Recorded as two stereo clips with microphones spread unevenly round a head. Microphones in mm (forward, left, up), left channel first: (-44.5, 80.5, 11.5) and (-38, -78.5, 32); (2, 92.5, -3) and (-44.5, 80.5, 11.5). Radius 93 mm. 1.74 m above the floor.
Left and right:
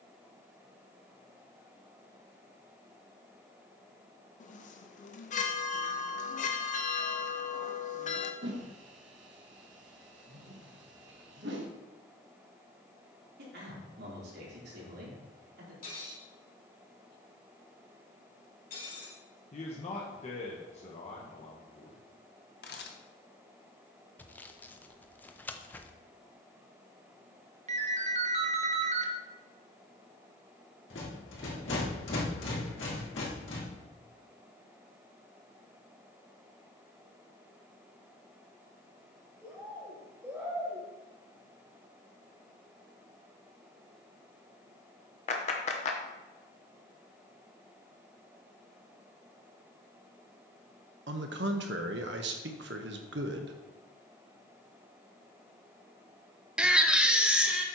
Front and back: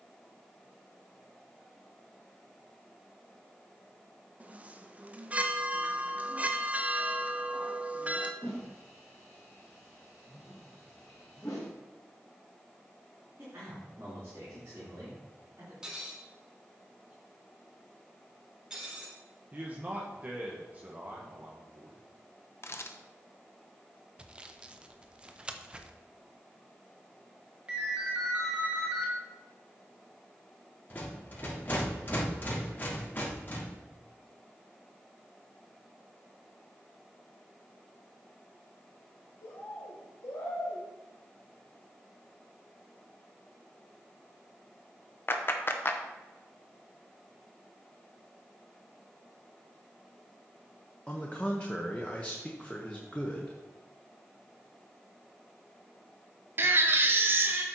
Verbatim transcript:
He is not dead, said I, aloud to George. On the contrary, I speak for his good.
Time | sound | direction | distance
4.4 | a chime | 135° left | 0.9 m
8.4 | a whoosh | 55° right | 1.1 m
13.4 | a man speaking | 100° right | 3.5 m
15.8 | cutlery clinking | 125° left | 4 m
19.5 | a man speaking | 145° left | 1.2 m
22.6 | a camera shutter | 55° left | 0.9 m
24.2 | sawing | 175° left | 0.5 m
27.7 | a ringtone | 110° right | 1.0 m
30.9 | a rattle | 65° left | 3.5 m
39.4 | a bird | 15° right | 2 m
45.3 | a clap | 50° left | 0.8 m
51.1 | a man speaking | 70° right | 0.9 m
56.6 | a baby crying | 165° right | 0.9 m